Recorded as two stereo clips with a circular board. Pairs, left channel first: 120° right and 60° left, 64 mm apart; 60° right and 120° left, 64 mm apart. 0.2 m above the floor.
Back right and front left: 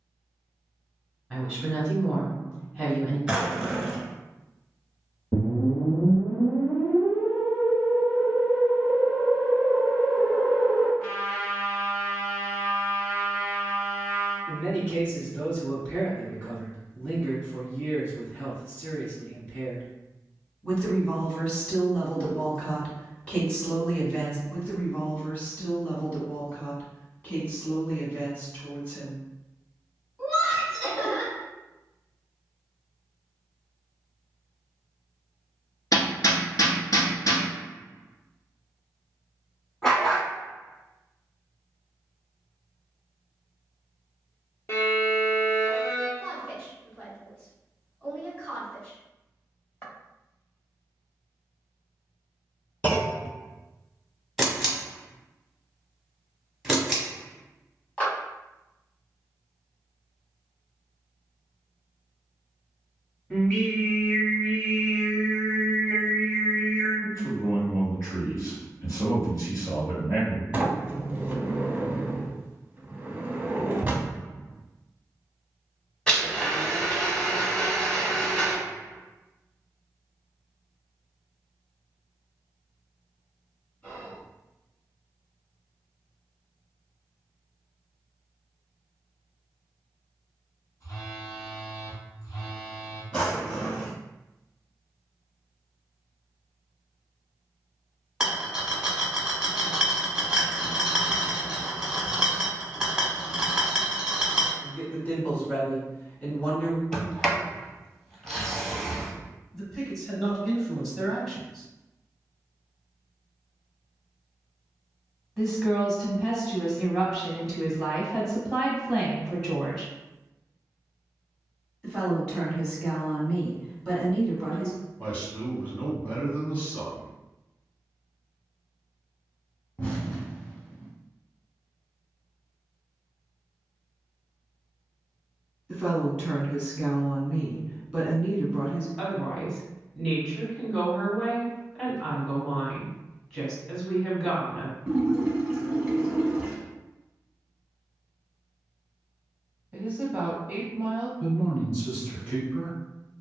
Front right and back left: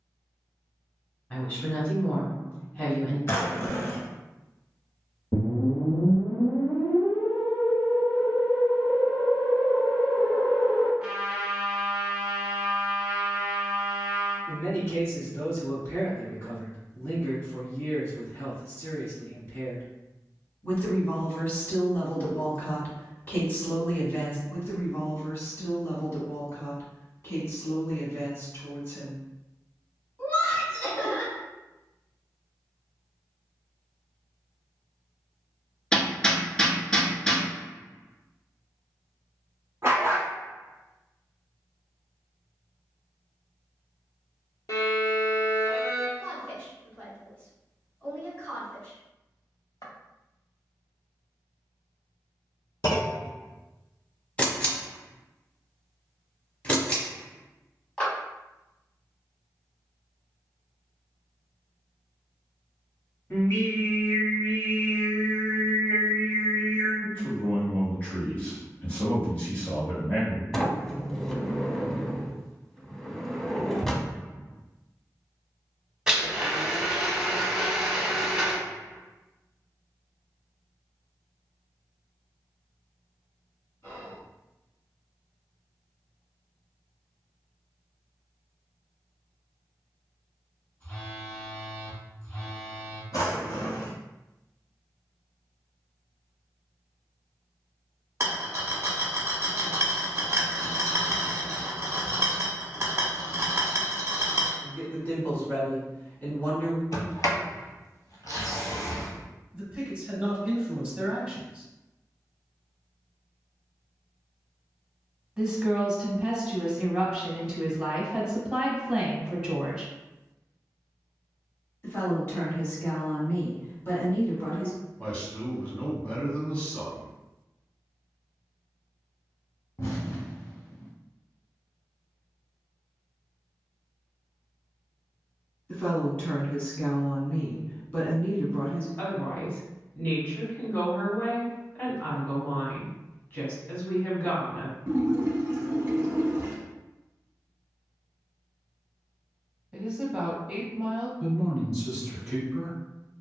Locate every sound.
1.3 s a woman speaking: 45° right, 1.0 m
3.3 s a drawer: 20° right, 0.6 m
5.3 s a whoosh: 75° right, 1.4 m
11.0 s a trumpet: 175° right, 1.6 m
14.5 s a man speaking: 65° right, 1.8 m
20.6 s a woman speaking: 60° right, 1.1 m
24.5 s a woman speaking: 70° right, 1.3 m
30.2 s laughter: 35° right, 1.3 m
35.9 s hammering: 135° right, 0.7 m
39.8 s a dog barking: 160° left, 0.8 m
44.7 s a violin: 75° right, 0.8 m
46.2 s a woman speaking: 70° right, 1.4 m
49.8 s footsteps: 65° right, 1.7 m
52.8 s a clunk: 55° right, 0.9 m
54.4 s a camera shutter: 25° right, 0.9 m
58.0 s a clap: 95° right, 1.2 m
63.3 s singing: 65° right, 1.8 m
67.0 s a man speaking: 110° right, 1.7 m
70.5 s a sliding door: 20° left, 0.5 m
76.1 s a blender: 175° right, 0.9 m
83.8 s whispering: 60° right, 1.6 m
90.8 s a phone buzzing: 120° right, 1.3 m
93.1 s a drawer: 50° right, 1.4 m
98.2 s a rattle: 135° left, 0.7 m
104.6 s a man speaking: 80° right, 1.1 m
106.9 s a sliding door: 40° right, 0.9 m
109.5 s a man speaking: 155° left, 1.0 m
115.4 s a woman speaking: 160° left, 1.0 m
121.8 s a woman speaking: 55° right, 1.2 m
125.0 s a man speaking: 100° right, 1.3 m
129.8 s an explosion: 60° right, 0.8 m
135.7 s a woman speaking: 20° right, 1.2 m
139.0 s a woman speaking: 45° right, 1.1 m
144.9 s a splash: 125° left, 0.7 m
149.7 s a woman speaking: 70° left, 1.0 m
151.2 s a man speaking: 160° right, 1.2 m